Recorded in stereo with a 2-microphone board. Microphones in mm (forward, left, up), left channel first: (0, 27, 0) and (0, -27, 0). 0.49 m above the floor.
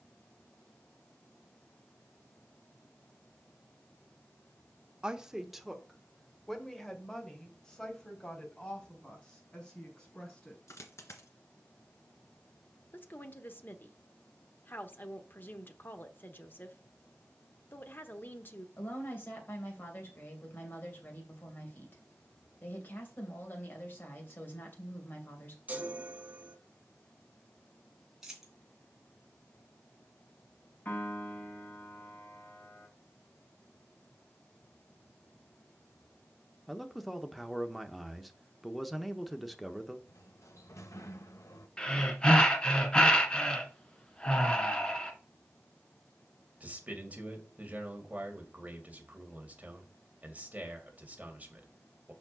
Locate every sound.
5.0 s a woman speaking: 15° right (ahead or behind), 0.8 m; by 10.6 s 20° left (ahead or behind), 4 m
10.7 s a dropped coin: 65° left (ahead or behind), 1.4 m
12.9 s a woman speaking: 40° left (ahead or behind), 1.0 m
18.8 s a woman speaking: 40° left (ahead or behind), 3 m
25.7 s a chime: 30° right (ahead or behind), 1.8 m
28.2 s a dropped coin: 10° right (ahead or behind), 2.5 m
30.9 s a piano: 35° left (ahead or behind), 3 m
36.7 s a man speaking: centre (ahead or behind), 0.8 m
40.1 s a sliding door: 75° left (ahead or behind), 1.1 m
41.8 s breathing: 15° left (ahead or behind), 1.4 m
46.6 s a man speaking: 25° right (ahead or behind), 2 m